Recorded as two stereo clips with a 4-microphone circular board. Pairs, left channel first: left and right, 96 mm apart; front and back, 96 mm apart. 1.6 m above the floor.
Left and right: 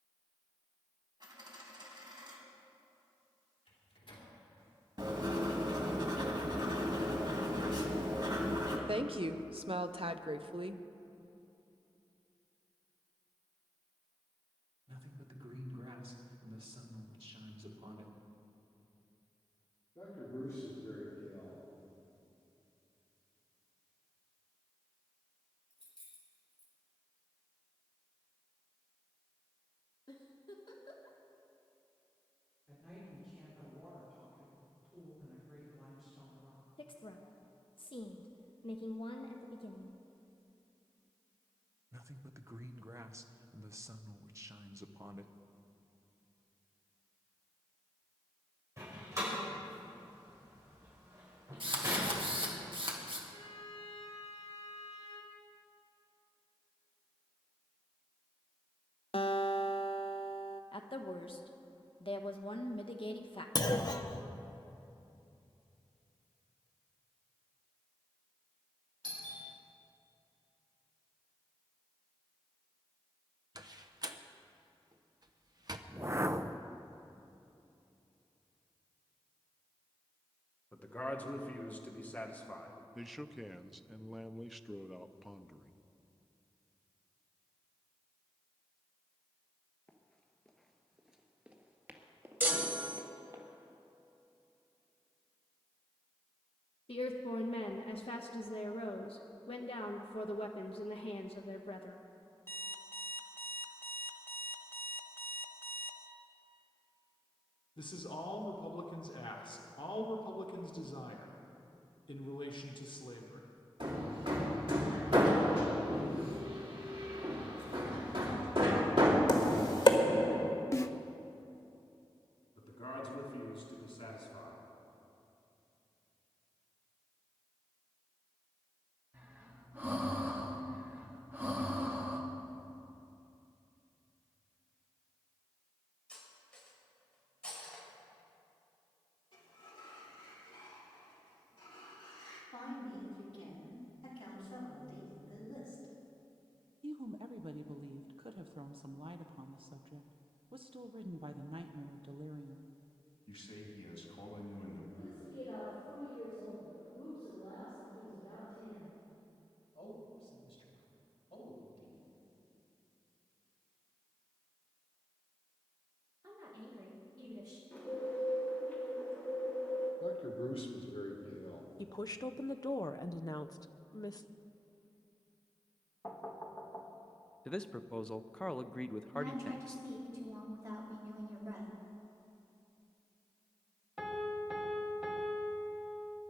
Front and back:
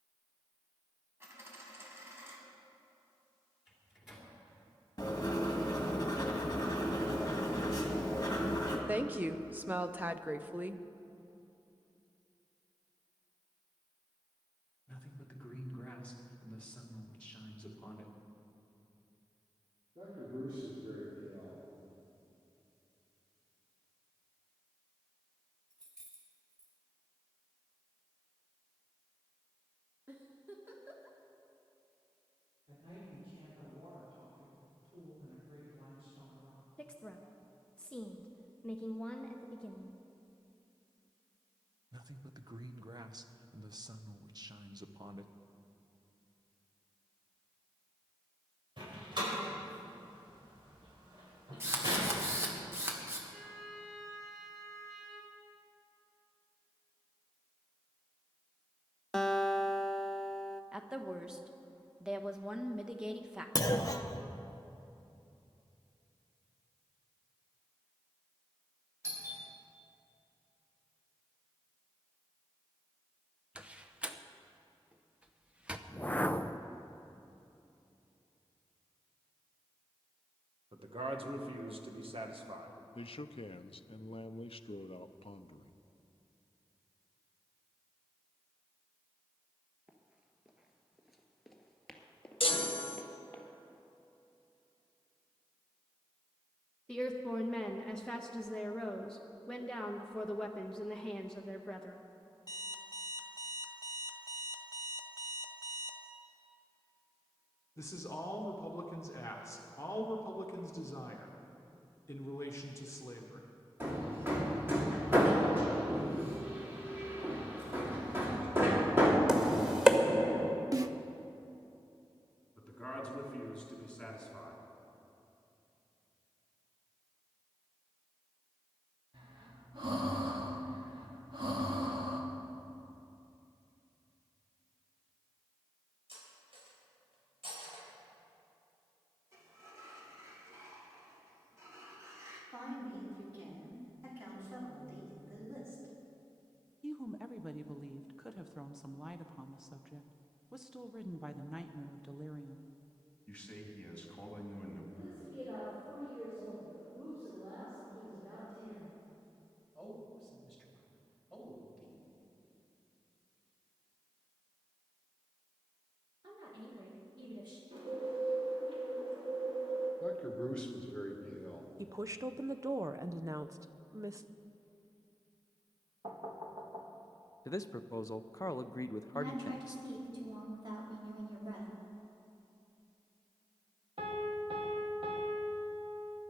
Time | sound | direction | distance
1.2 | a dropped coin | 120° right | 3 m
3.7 | a microwave | 95° left | 3 m
5.0 | writing | 50° right | 2.0 m
8.9 | a woman speaking | 110° right | 0.7 m
14.9 | a man speaking | 75° right | 2.5 m
19.9 | a man speaking | 145° left | 3.5 m
25.7 | keys jangling | 85° right | 4.5 m
30.1 | a giggle | 115° left | 2.0 m
32.7 | a man speaking | 175° right | 5 m
36.8 | a woman speaking | 75° left | 0.9 m
41.9 | a man speaking | 145° right | 0.8 m
48.8 | a door slam | 150° right | 5.5 m
51.6 | a drill | 115° right | 1.8 m
53.3 | a violin | 95° left | 2.5 m
59.1 | a guitar | 85° left | 0.6 m
60.7 | a woman speaking | 95° left | 1.2 m
63.5 | a clunk | 50° left | 0.8 m
69.0 | a doorbell | 120° right | 5 m
73.5 | a door slam | 110° right | 0.7 m
75.9 | a whoosh | 60° right | 0.5 m
80.7 | a man speaking | 165° left | 1.5 m
83.0 | a man speaking | straight ahead | 0.6 m
89.9 | running footsteps | 135° left | 1.6 m
92.4 | a chime | 20° right | 1.2 m
96.9 | a woman speaking | 80° left | 0.8 m
102.5 | an alarm clock | 30° left | 1.3 m
107.8 | a man speaking | 60° left | 1.2 m
113.8 | hammering | 115° right | 3 m
119.3 | tapping | 100° left | 1.9 m
120.7 | a snare drum | 140° left | 0.6 m
122.6 | a man speaking | 80° left | 3.5 m
129.1 | breathing | 160° right | 1.9 m
136.1 | cutlery clinking | 170° left | 4.5 m
139.3 | a sliding door | 120° left | 2.5 m
142.5 | a woman speaking | 115° left | 4.5 m
146.8 | a woman speaking | 95° right | 0.7 m
153.3 | a man speaking | 75° left | 2.5 m
154.9 | a woman speaking | 120° left | 6 m
159.8 | a man speaking | 90° left | 4 m
166.2 | a woman speaking | 140° right | 2 m
167.7 | a bird | 160° left | 3.5 m
170.0 | a man speaking | 80° left | 1.9 m
171.8 | a woman speaking | 130° left | 0.6 m
176.0 | knocking | 155° left | 1.6 m
177.4 | a man speaking | 15° left | 0.5 m
179.1 | a woman speaking | 145° right | 3.5 m
184.0 | a piano | 175° right | 1.8 m